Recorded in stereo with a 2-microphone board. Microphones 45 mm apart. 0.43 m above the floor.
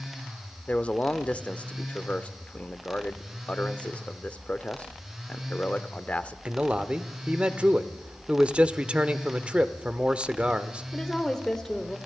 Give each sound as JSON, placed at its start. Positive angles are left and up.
{"t": 0.7, "sound": "a man speaking", "side_deg": 30, "distance_m": 0.8}
{"t": 6.5, "sound": "a man speaking", "side_deg": -30, "distance_m": 0.8}
{"t": 10.9, "sound": "a woman speaking", "side_deg": 10, "distance_m": 1.4}